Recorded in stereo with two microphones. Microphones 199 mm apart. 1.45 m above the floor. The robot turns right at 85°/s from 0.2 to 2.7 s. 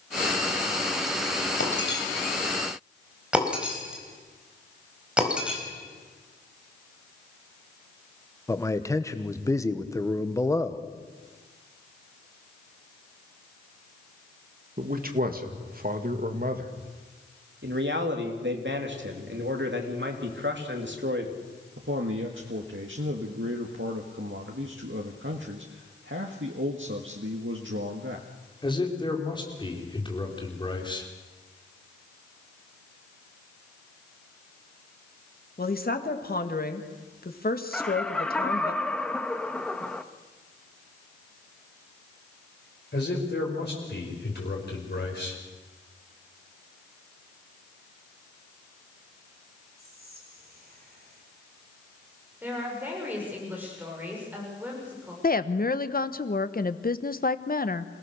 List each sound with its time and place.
1.6 s breaking glass: 80° left, 4.5 m; by 5.6 s 5° right (ahead or behind), 4.5 m
8.5 s a man speaking: 15° left (ahead or behind), 1.3 m
14.8 s a man speaking: 50° right (ahead or behind), 2 m
17.6 s a man speaking: 65° right (ahead or behind), 3 m
21.8 s a man speaking: 80° right, 1.7 m
28.6 s a man speaking: 25° left (ahead or behind), 3.5 m
35.6 s a woman speaking: 50° left (ahead or behind), 2.0 m
37.7 s laughter: 5° left (ahead or behind), 1.5 m
42.9 s a man speaking: 55° left (ahead or behind), 5 m
49.8 s whispering: 50° right (ahead or behind), 5.5 m
52.4 s a woman speaking: 10° right (ahead or behind), 6.5 m
55.2 s a woman speaking: 50° left (ahead or behind), 1.0 m